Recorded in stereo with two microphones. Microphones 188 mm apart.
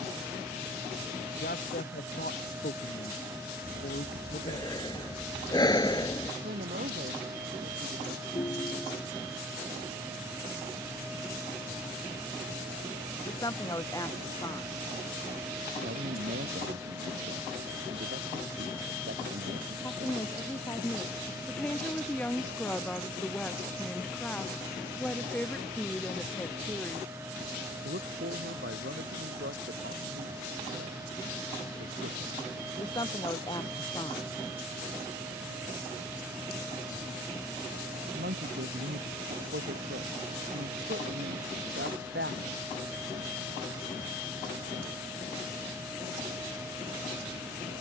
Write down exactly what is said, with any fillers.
Jasper has not spoken yet. So look at turn them over. It's something I was asked to find. I need more something. Is that something you passing once every five minutes. The painter was a young scrub out of the West named Kraft, who had a favorite food and a pet series. Look for her by rummaging across the top. It's something I was asked to find. Monkey gave the image what they said. An important image about family.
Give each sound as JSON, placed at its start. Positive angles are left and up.
{"t": 1.4, "sound": "a man speaking", "side_deg": 55}
{"t": 3.6, "sound": "breathing", "side_deg": 20}
{"t": 6.4, "sound": "a woman speaking", "side_deg": -55}
{"t": 8.3, "sound": "a ringtone", "side_deg": 25}
{"t": 13.2, "sound": "a woman speaking", "side_deg": 20}
{"t": 15.8, "sound": "a man speaking", "side_deg": -65}
{"t": 19.8, "sound": "a woman speaking", "side_deg": 15}
{"t": 21.5, "sound": "a woman speaking", "side_deg": 5}
{"t": 27.8, "sound": "a man speaking", "side_deg": -75}
{"t": 32.8, "sound": "a woman speaking", "side_deg": 20}
{"t": 38.1, "sound": "a woman speaking", "side_deg": -70}